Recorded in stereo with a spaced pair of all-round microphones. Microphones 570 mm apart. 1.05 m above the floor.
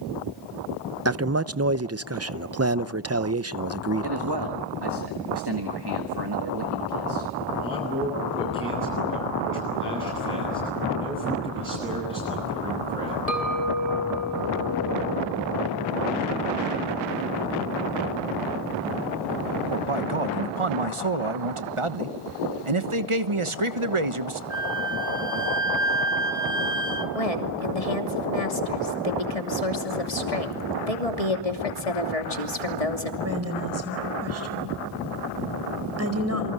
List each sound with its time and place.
1.1 s a man speaking: 25° right (ahead or behind), 0.7 m
4.0 s a man speaking: 40° right (ahead or behind), 1.9 m
7.6 s a man speaking: 20° right (ahead or behind), 10 m
13.3 s a clink: 80° right, 5.5 m
19.7 s a man speaking: 55° right (ahead or behind), 1.3 m
24.5 s a flute: 75° left (ahead or behind), 2.0 m
27.1 s a woman speaking: 70° left (ahead or behind), 3 m
33.2 s a woman speaking: 25° right (ahead or behind), 5 m